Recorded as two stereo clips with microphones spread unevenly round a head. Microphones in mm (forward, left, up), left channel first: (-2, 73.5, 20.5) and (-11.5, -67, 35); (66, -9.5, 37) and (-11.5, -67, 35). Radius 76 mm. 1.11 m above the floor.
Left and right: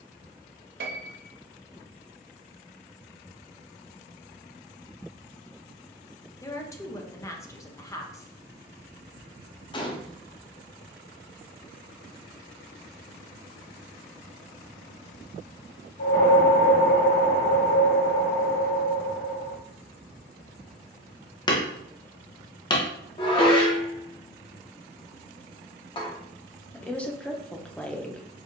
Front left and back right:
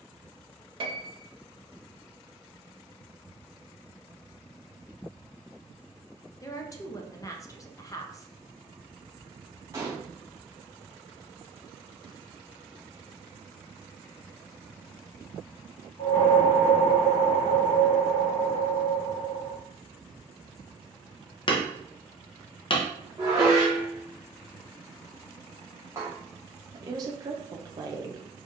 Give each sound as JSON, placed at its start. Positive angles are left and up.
{"t": 0.8, "sound": "a piano", "azimuth_deg": -115, "distance_m": 0.6}
{"t": 6.4, "sound": "a woman speaking", "azimuth_deg": 50, "distance_m": 0.6}
{"t": 9.7, "sound": "a gunshot", "azimuth_deg": 145, "distance_m": 0.5}
{"t": 16.0, "sound": "a whoosh", "azimuth_deg": 70, "distance_m": 1.7}
{"t": 21.5, "sound": "hammering", "azimuth_deg": 40, "distance_m": 0.6}
{"t": 23.2, "sound": "dishes clattering", "azimuth_deg": 145, "distance_m": 0.6}
{"t": 26.7, "sound": "a woman speaking", "azimuth_deg": 165, "distance_m": 0.6}